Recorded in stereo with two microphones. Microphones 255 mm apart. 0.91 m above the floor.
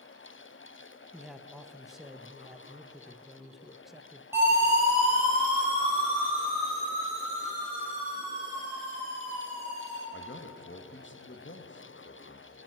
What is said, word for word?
He had often said he had no pity for those who accepted. I got it for a piece of the ghost.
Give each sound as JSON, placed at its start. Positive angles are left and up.
{"t": 1.1, "sound": "a man speaking", "side_deg": 0, "distance_m": 0.6}
{"t": 4.3, "sound": "a siren", "side_deg": -10, "distance_m": 6.0}
{"t": 10.1, "sound": "a man speaking", "side_deg": 50, "distance_m": 1.0}